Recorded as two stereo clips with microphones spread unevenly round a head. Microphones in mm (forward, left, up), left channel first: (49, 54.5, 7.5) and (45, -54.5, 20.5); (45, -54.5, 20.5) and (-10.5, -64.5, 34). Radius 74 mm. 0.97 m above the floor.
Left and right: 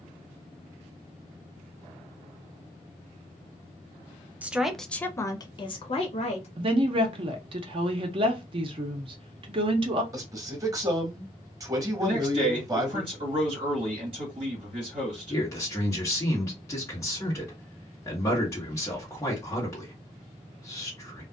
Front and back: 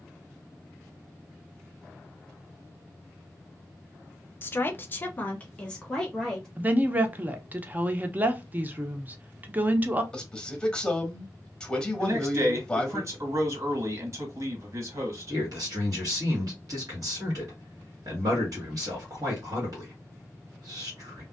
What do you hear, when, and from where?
4.4 s a woman speaking: 15° right, 0.7 m; by 6.5 s 90° left, 1.0 m
6.6 s a woman speaking: 105° right, 0.6 m
10.1 s a man speaking: 40° right, 1.0 m
12.0 s a man speaking: 140° right, 1.5 m
15.3 s a man speaking: 150° left, 1.4 m